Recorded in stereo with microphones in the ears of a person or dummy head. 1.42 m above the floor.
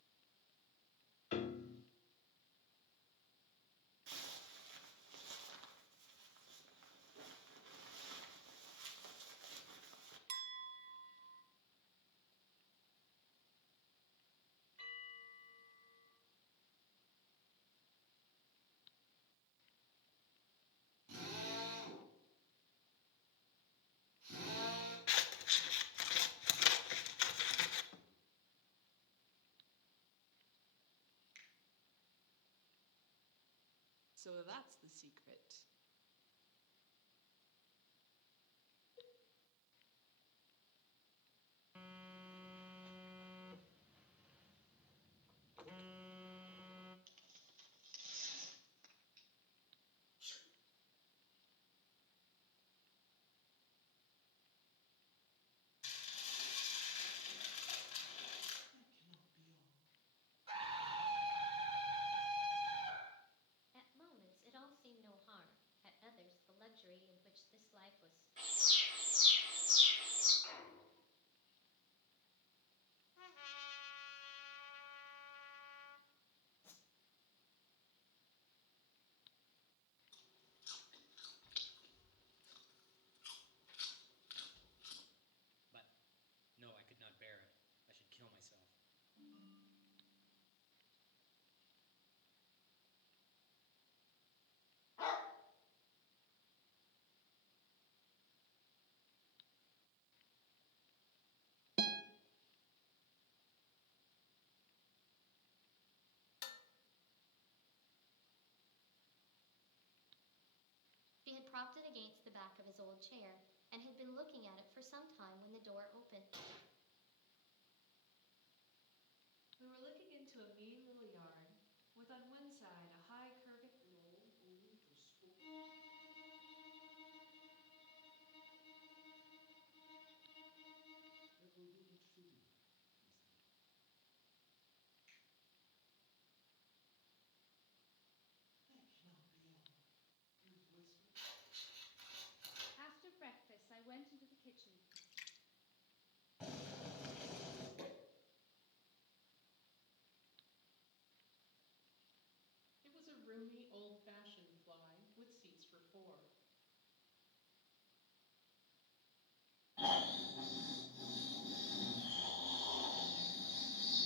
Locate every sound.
1.3 s a piano: 35° left (ahead or behind), 0.5 m
4.1 s a zipper: 60° right (ahead or behind), 0.7 m
10.3 s a clink: 45° right (ahead or behind), 0.5 m
14.8 s a bell: 40° right (ahead or behind), 4 m
21.1 s a drill: 85° right, 5.5 m
25.1 s scissors: 65° left (ahead or behind), 0.8 m
27.9 s a thud: 45° left (ahead or behind), 1.0 m
31.4 s a finger snap: 55° right (ahead or behind), 1.4 m
34.2 s a woman speaking: 70° right (ahead or behind), 0.5 m
39.0 s a cowbell: 25° left (ahead or behind), 1.2 m
41.8 s a phone buzzing: 10° right (ahead or behind), 0.5 m
47.1 s tearing paper: 40° right (ahead or behind), 0.7 m
50.2 s a sneeze: 35° right (ahead or behind), 4 m
55.8 s dishes clattering: 35° left (ahead or behind), 2.5 m
58.7 s a woman speaking: 65° right (ahead or behind), 4 m
60.5 s a scream: 25° right (ahead or behind), 1.0 m
63.7 s a woman speaking: 5° right (ahead or behind), 1.0 m
68.4 s an alarm: 35° right (ahead or behind), 3 m
70.4 s a clunk: 15° left (ahead or behind), 1.6 m
73.2 s a trumpet: 80° left, 1.1 m
76.6 s a whoosh: 15° left (ahead or behind), 0.6 m
80.1 s chewing: 10° left (ahead or behind), 1.9 m
85.7 s a man speaking: 40° right (ahead or behind), 0.7 m
89.2 s a ringtone: 75° right (ahead or behind), 3 m
95.0 s a dog barking: 15° left (ahead or behind), 1.0 m
101.8 s a guitar: 50° right (ahead or behind), 0.7 m
106.4 s dishes clattering: 50° left (ahead or behind), 1.0 m
111.3 s a woman speaking: 65° right (ahead or behind), 1.0 m
116.3 s a gunshot: 20° right (ahead or behind), 0.6 m
119.6 s a woman speaking: 85° right, 2 m
123.8 s a woman speaking: 80° right, 3.5 m
125.4 s a violin: 30° left (ahead or behind), 3 m
131.4 s a man speaking: 85° right, 2.5 m
135.1 s a finger snap: 45° right (ahead or behind), 4 m
138.7 s a woman speaking: 85° right, 4 m
141.2 s scissors: 75° right (ahead or behind), 3.5 m
142.8 s a woman speaking: 20° left (ahead or behind), 0.8 m
144.9 s a splash: 75° left (ahead or behind), 0.8 m
146.4 s boiling: centre (ahead or behind), 2 m
147.8 s a pop: 45° right (ahead or behind), 4.5 m
152.8 s a woman speaking: 35° right (ahead or behind), 1.9 m
159.8 s snoring: 10° right (ahead or behind), 4.5 m